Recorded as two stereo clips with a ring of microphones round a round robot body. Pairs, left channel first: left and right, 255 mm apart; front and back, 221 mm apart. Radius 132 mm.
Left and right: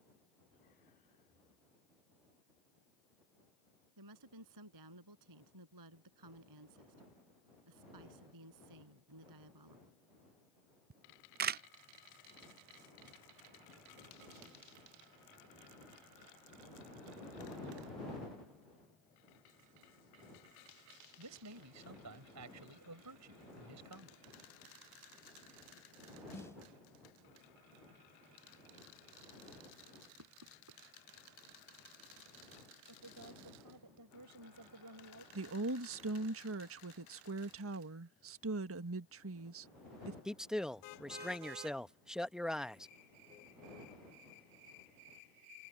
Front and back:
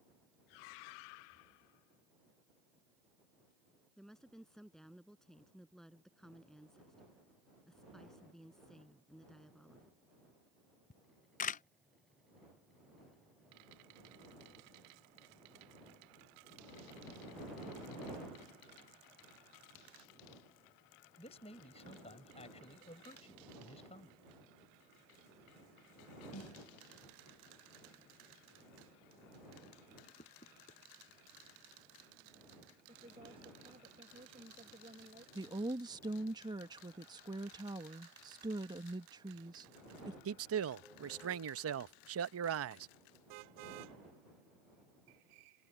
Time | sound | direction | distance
4.0 | a woman speaking | 90° right | ?
10.9 | a camera shutter | 45° right | ?
21.2 | a man speaking | 70° right | ?
26.3 | a snare drum | 10° left | ?
30.2 | knocking | 65° right | ?
32.9 | a woman speaking | 110° right | ?
35.4 | a woman speaking | 110° right | ?
40.2 | a man speaking | straight behind | ?